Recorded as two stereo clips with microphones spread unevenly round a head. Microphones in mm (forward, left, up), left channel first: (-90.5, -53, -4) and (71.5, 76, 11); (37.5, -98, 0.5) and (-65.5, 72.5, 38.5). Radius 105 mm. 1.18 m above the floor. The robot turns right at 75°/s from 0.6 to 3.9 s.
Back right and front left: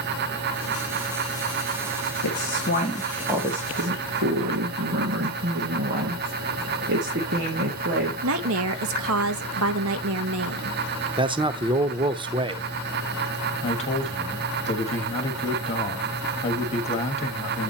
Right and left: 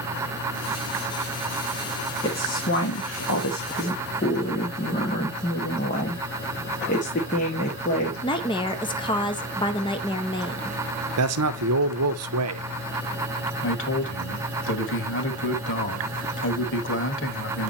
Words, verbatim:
It's swine. All this isn't foolery, murmuring, moving away. It's the game they play. Nightmare is caused by the nightmare man. That's not the old wolf's way. I told him that if he had a good dog, I would be glad to have him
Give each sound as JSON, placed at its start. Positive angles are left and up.
{"t": 2.2, "sound": "a woman speaking", "azimuth_deg": -130, "distance_m": 1.9}
{"t": 8.2, "sound": "a woman speaking", "azimuth_deg": 10, "distance_m": 1.0}
{"t": 11.2, "sound": "a man speaking", "azimuth_deg": 105, "distance_m": 0.7}
{"t": 13.6, "sound": "a man speaking", "azimuth_deg": -80, "distance_m": 1.9}